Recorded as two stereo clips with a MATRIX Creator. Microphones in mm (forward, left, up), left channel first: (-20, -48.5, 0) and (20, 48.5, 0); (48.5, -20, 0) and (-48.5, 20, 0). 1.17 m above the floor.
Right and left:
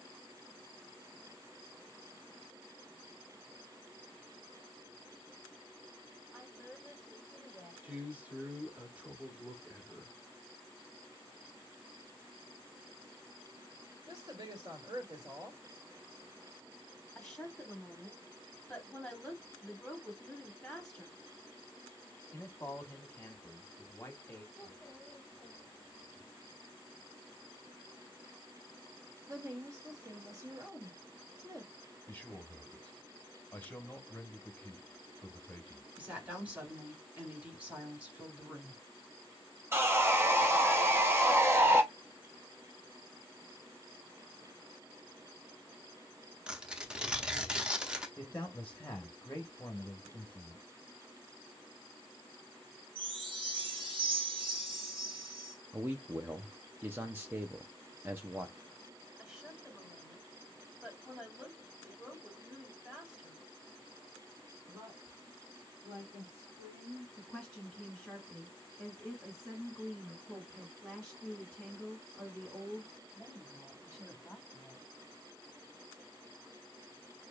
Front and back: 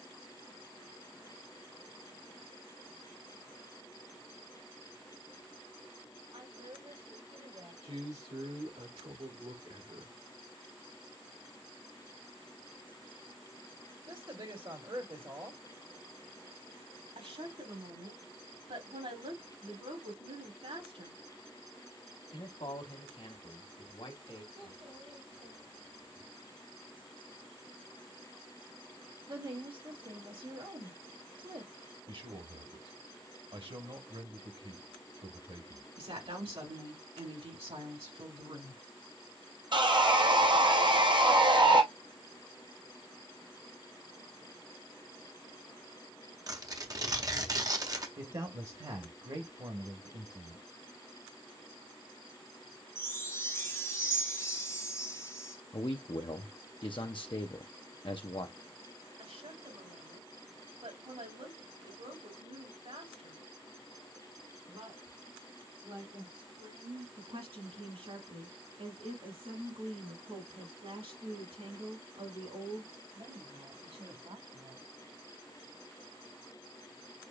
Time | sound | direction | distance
6.3 | a woman speaking | 145° left | 3 m
7.8 | a man speaking | 145° left | 2.5 m
14.1 | a woman speaking | 115° left | 2.5 m
17.1 | a woman speaking | 165° left | 3 m
22.3 | a man speaking | 40° right | 1.3 m
24.6 | a child speaking | 165° left | 4 m
29.3 | a woman speaking | 125° left | 2 m
32.1 | a man speaking | 175° left | 1.2 m
36.0 | a woman speaking | 145° left | 3.5 m
39.7 | sawing | 130° left | 0.7 m
46.5 | tearing paper | 145° left | 0.8 m
48.2 | a man speaking | 175° left | 1.1 m
53.0 | a chime | 40° left | 2 m
55.7 | a man speaking | straight ahead | 0.5 m
59.2 | a woman speaking | 150° left | 3.5 m
64.7 | a woman speaking | 120° left | 2.5 m
67.2 | a woman speaking | 160° left | 4 m
73.2 | a woman speaking | 160° left | 3 m